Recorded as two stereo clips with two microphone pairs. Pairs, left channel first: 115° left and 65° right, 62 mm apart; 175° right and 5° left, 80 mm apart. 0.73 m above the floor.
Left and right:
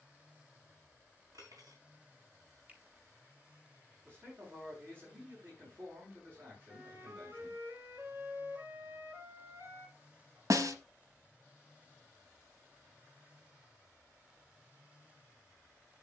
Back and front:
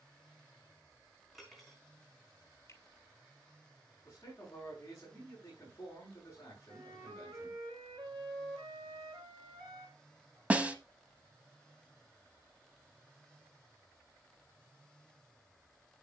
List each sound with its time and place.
1.3 s cutlery clinking: 85° right, 4 m
2.7 s a finger snap: 120° right, 1.6 m
4.0 s a man speaking: 115° right, 8.5 m
6.7 s a flute: 15° right, 4.5 m
10.5 s a snare drum: 65° right, 1.1 m